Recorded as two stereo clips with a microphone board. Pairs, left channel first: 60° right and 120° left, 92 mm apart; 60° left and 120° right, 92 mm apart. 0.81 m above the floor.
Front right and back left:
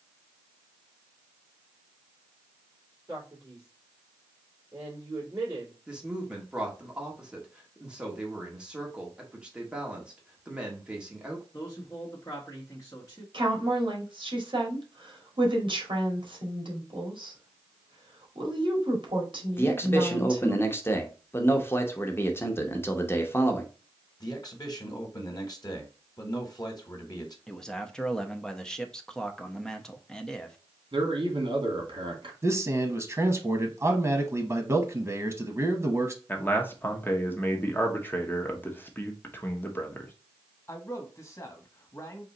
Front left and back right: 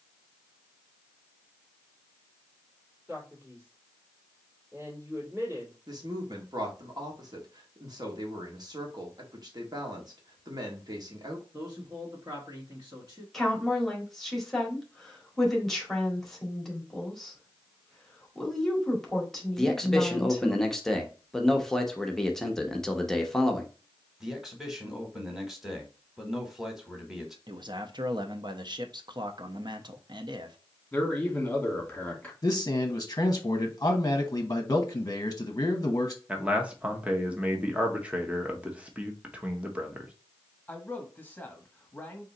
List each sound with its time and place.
3.1 s a man speaking: 175° left, 3 m
5.9 s a woman speaking: 160° right, 1.5 m
11.5 s a man speaking: 105° right, 1.4 m
13.3 s a woman speaking: 145° left, 1.8 m
19.6 s a man speaking: 25° right, 0.8 m
24.2 s a man speaking: 35° right, 1.3 m
27.5 s a man speaking: 140° right, 0.7 m
30.9 s a man speaking: 135° left, 2 m
32.4 s a man speaking: 80° left, 0.9 m
36.3 s a man speaking: 70° right, 0.8 m
40.7 s a man speaking: 10° right, 1.3 m